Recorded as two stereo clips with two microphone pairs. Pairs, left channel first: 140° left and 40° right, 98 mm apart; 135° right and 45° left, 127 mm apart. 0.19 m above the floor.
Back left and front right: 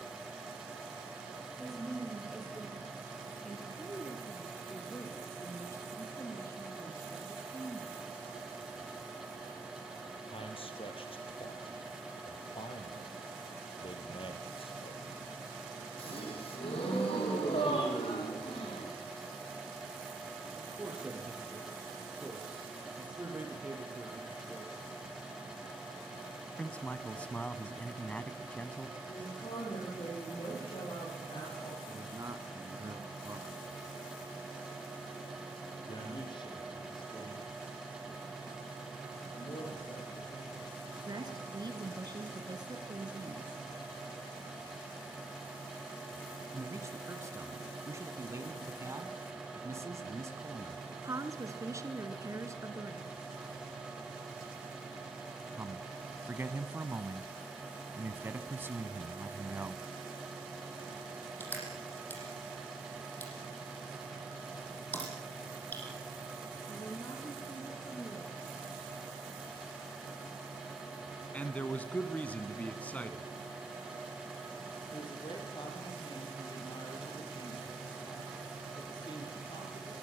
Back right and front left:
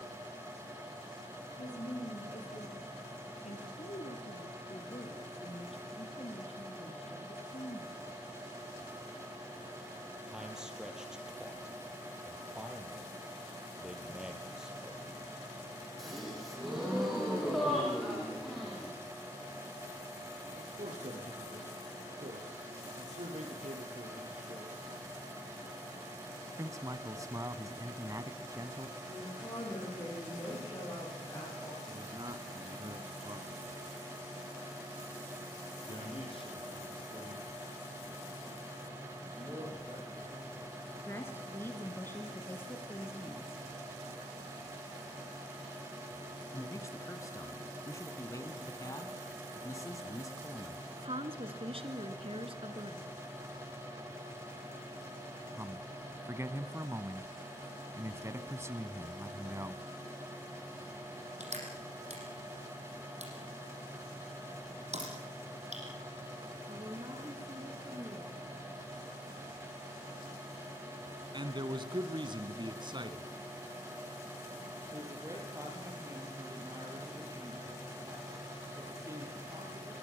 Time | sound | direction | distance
1.6 | a woman speaking | 130° right | 5.5 m
3.8 | a woman speaking | 160° right | 2.5 m
10.3 | a man speaking | 130° left | 4 m
16.0 | a gasp | 135° left | 6.5 m
20.6 | a man speaking | 40° left | 4.5 m
26.6 | a man speaking | 80° left | 1.2 m
29.1 | a woman speaking | 160° left | 9 m
31.9 | a man speaking | straight ahead | 2.5 m
35.9 | a man speaking | 175° left | 6.5 m
39.3 | a man speaking | 110° left | 8 m
41.0 | a woman speaking | 70° right | 2.5 m
46.5 | a man speaking | 85° right | 1.9 m
51.0 | a woman speaking | 15° left | 2.0 m
55.6 | a man speaking | straight ahead | 1.1 m
61.4 | crushing | 70° left | 6 m
66.7 | a woman speaking | 95° left | 2.5 m
71.3 | a man speaking | 75° left | 1.6 m
74.9 | a woman speaking | 110° left | 5.5 m